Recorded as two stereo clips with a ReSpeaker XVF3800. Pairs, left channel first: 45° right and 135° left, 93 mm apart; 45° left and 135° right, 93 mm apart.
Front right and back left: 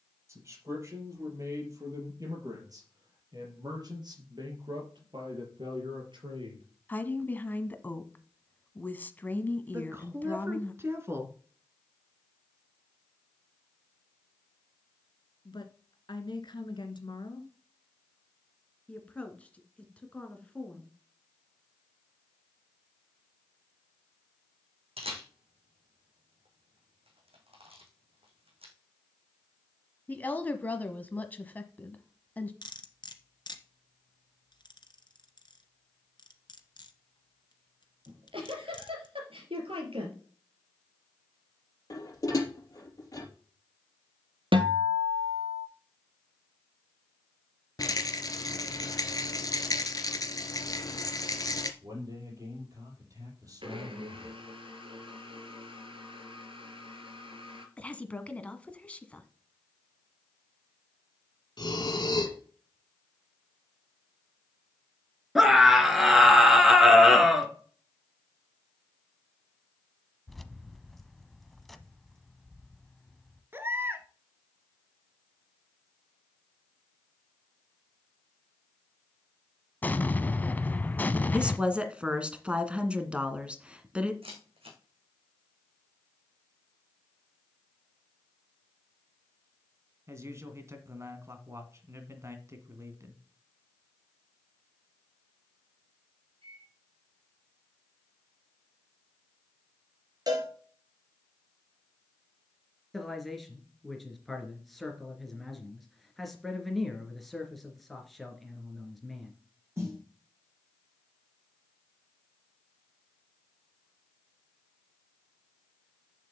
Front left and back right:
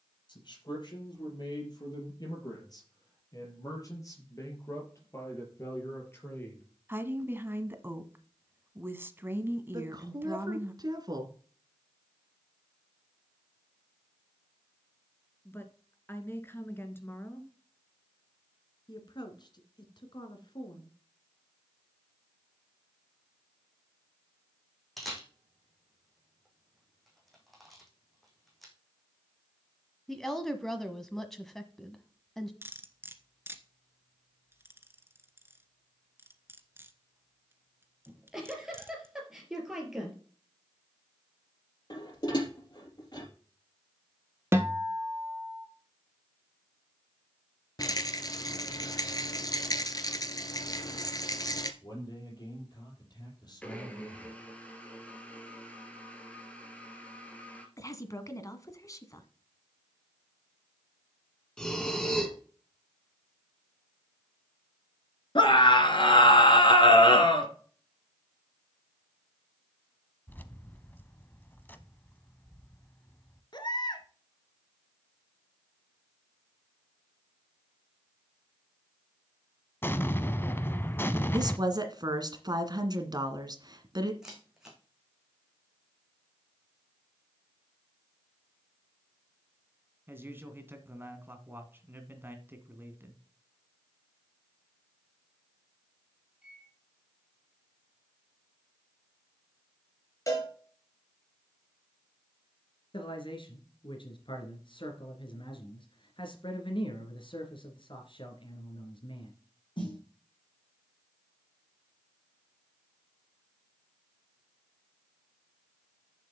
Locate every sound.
0.3 s a man speaking: 75° left, 6 m; by 6.6 s 110° left, 5 m
6.9 s a woman speaking: 95° right, 1.3 m
9.7 s a woman speaking: 165° right, 1.9 m
15.4 s a woman speaking: 15° right, 2 m
18.9 s a woman speaking: 30° left, 2.5 m
25.0 s a camera shutter: 135° left, 3.5 m
30.1 s a woman speaking: 30° right, 1.0 m
32.6 s cutlery clinking: 75° right, 1.5 m
38.1 s a giggle: 140° left, 3.5 m
41.9 s dishes clattering: 5° left, 3.5 m
44.5 s a guitar: 160° left, 1.2 m
47.8 s a rattle: straight ahead, 1.2 m
51.8 s a man speaking: 85° left, 6 m
53.6 s a blender: 120° left, 2.5 m
57.8 s a woman speaking: 25° left, 1.5 m
61.6 s breathing: 35° right, 2 m
65.3 s a scream: 50° left, 2.5 m
70.3 s keys jangling: 40° left, 0.9 m
73.5 s a baby crying: 70° left, 1.4 m
79.8 s an explosion: 10° left, 0.7 m
81.3 s a woman speaking: 150° right, 1.8 m
84.2 s a camera shutter: 140° left, 3.5 m
90.1 s a man speaking: 175° left, 2 m
96.4 s a microwave: 145° left, 6 m
100.3 s a cowbell: 95° left, 3.5 m
102.9 s a man speaking: 45° left, 2.5 m
109.8 s a snare drum: 75° left, 4.5 m